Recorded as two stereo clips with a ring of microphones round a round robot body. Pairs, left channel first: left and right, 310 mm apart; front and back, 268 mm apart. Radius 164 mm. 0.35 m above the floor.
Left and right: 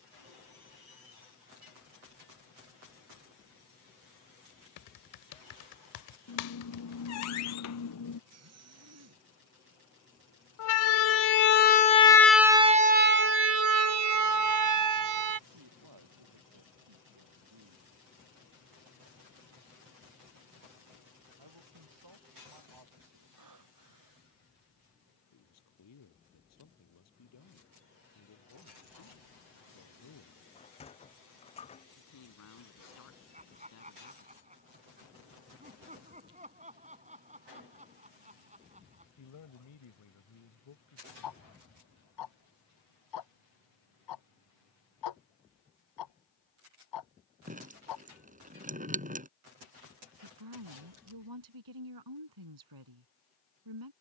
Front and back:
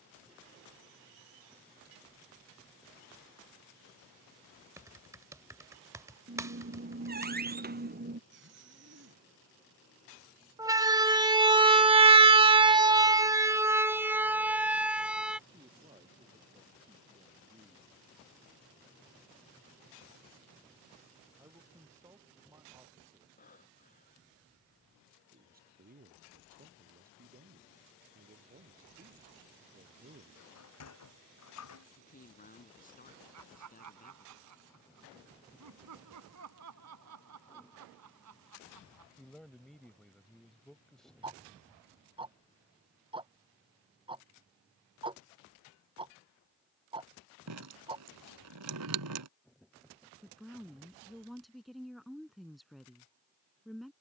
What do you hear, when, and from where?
4.8 s typing on a keyboard: 100° left
6.3 s a squeak: 125° left
8.3 s a zipper: 125° right
10.6 s a siren: 105° left; by 15.4 s 95° right
15.5 s a woman speaking: 105° right
21.4 s a man speaking: 100° right
23.4 s breathing: 65° right
25.3 s a man speaking: 125° left
30.6 s a sliding door: 20° left
32.0 s a man speaking: 55° left
33.3 s laughter: 155° right
39.2 s a man speaking: 90° left
41.2 s ticking: 110° left
47.5 s dripping: 155° right
50.2 s a woman speaking: 90° right